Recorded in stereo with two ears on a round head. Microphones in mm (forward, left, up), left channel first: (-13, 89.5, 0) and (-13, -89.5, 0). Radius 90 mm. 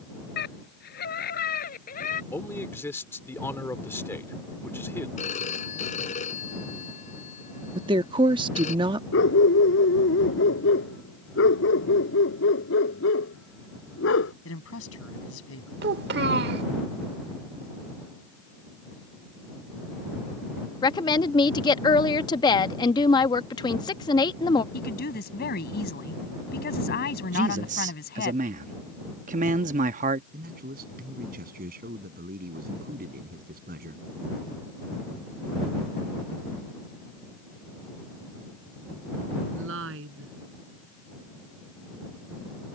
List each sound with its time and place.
0.4 s a scream: 50° left (ahead or behind); by 2.2 s 40° left (ahead or behind)
2.3 s a man speaking: 15° left (ahead or behind)
5.2 s a phone ringing: 35° left (ahead or behind)
7.8 s a woman speaking: 25° right (ahead or behind)
9.1 s a dog barking: 75° left (ahead or behind)
14.4 s a man speaking: 75° left (ahead or behind)
15.8 s a child speaking: 55° right (ahead or behind)
20.8 s a woman speaking: 20° left (ahead or behind)
24.7 s a woman speaking: 55° left (ahead or behind)
27.3 s a man speaking: 40° right (ahead or behind)
30.3 s a man speaking: 45° right (ahead or behind)
39.5 s a woman speaking: 75° right (ahead or behind)